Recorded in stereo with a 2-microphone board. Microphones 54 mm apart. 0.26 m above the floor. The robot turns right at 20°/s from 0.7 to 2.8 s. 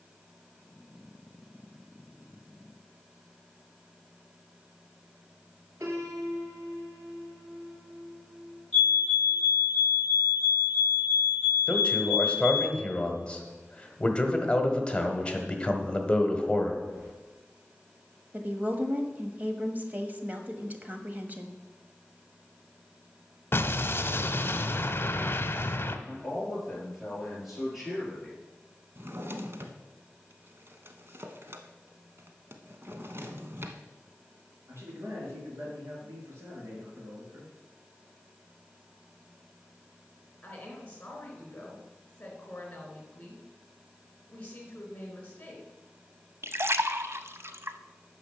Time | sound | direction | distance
5.8 | a piano | 50° right (ahead or behind) | 3 m
8.7 | a fire alarm | 10° left (ahead or behind) | 3 m
11.7 | a man speaking | 20° left (ahead or behind) | 1.2 m
16.9 | keys jangling | 5° right (ahead or behind) | 4.5 m
18.3 | a woman speaking | 30° right (ahead or behind) | 1.1 m
23.5 | an explosion | 45° left (ahead or behind) | 0.7 m
26.1 | a man speaking | 5° right (ahead or behind) | 4.5 m
28.9 | a drawer | 50° right (ahead or behind) | 0.9 m
34.7 | a man speaking | 55° right (ahead or behind) | 4.5 m
40.4 | a woman speaking | 25° left (ahead or behind) | 3 m
46.4 | a splash | 55° right (ahead or behind) | 0.6 m